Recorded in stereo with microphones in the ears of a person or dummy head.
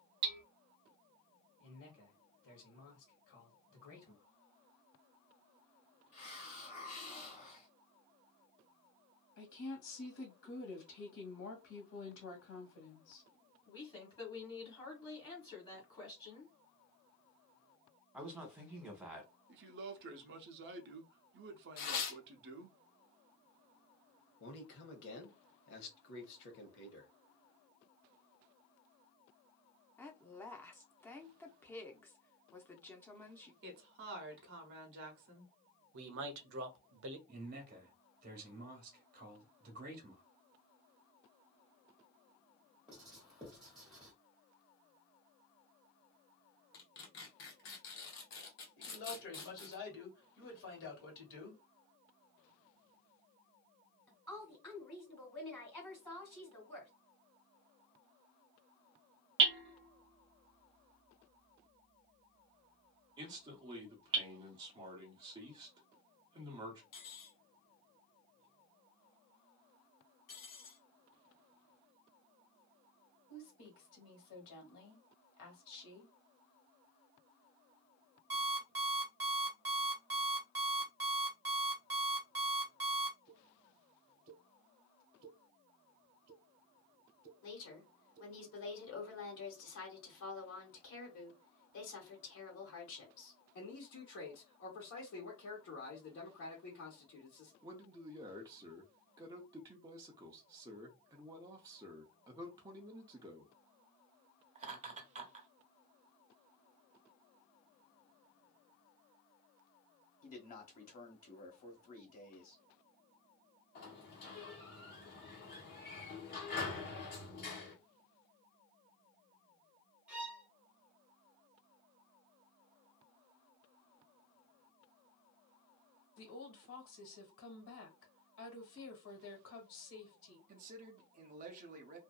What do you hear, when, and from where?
0.2 s hammering: 50° right (ahead or behind), 0.5 m
1.6 s a man speaking: 70° left (ahead or behind), 1.2 m
6.1 s a hiss: 40° left (ahead or behind), 1.2 m
9.4 s a woman speaking: 75° left (ahead or behind), 1.3 m
13.7 s a woman speaking: 25° left (ahead or behind), 1.2 m
18.1 s a man speaking: 5° right (ahead or behind), 0.9 m
19.5 s a man speaking: 60° right (ahead or behind), 0.6 m
21.8 s tearing paper: 55° left (ahead or behind), 0.8 m
24.4 s a man speaking: 65° left (ahead or behind), 0.9 m
30.0 s a woman speaking: 10° left (ahead or behind), 0.5 m
33.6 s a woman speaking: 60° right (ahead or behind), 0.8 m
35.9 s a man speaking: 70° right (ahead or behind), 0.6 m
37.3 s a man speaking: 55° right (ahead or behind), 0.9 m
42.9 s writing: 5° right (ahead or behind), 1.3 m
46.7 s tearing paper: 65° left (ahead or behind), 1.6 m
48.8 s a man speaking: 75° left (ahead or behind), 1.5 m
54.1 s a woman speaking: 20° left (ahead or behind), 1.3 m
59.4 s hammering: 30° right (ahead or behind), 0.5 m
63.2 s a man speaking: 30° right (ahead or behind), 0.8 m
66.9 s cutlery clinking: 50° left (ahead or behind), 1.2 m
73.3 s a woman speaking: 80° left, 1.3 m
78.3 s an alarm clock: 20° right (ahead or behind), 1.1 m
83.3 s a pop: 85° right, 0.9 m
87.4 s a woman speaking: 80° left, 1.3 m
93.5 s a man speaking: 65° left (ahead or behind), 1.2 m
97.6 s a man speaking: 20° right (ahead or behind), 0.5 m
104.5 s laughter: 35° right (ahead or behind), 0.9 m
110.2 s a man speaking: 45° left (ahead or behind), 0.9 m
113.8 s a sliding door: 50° left (ahead or behind), 1.7 m
120.1 s a violin: 10° right (ahead or behind), 0.9 m
126.2 s a woman speaking: 75° left (ahead or behind), 1.6 m
130.5 s a man speaking: 45° right (ahead or behind), 0.5 m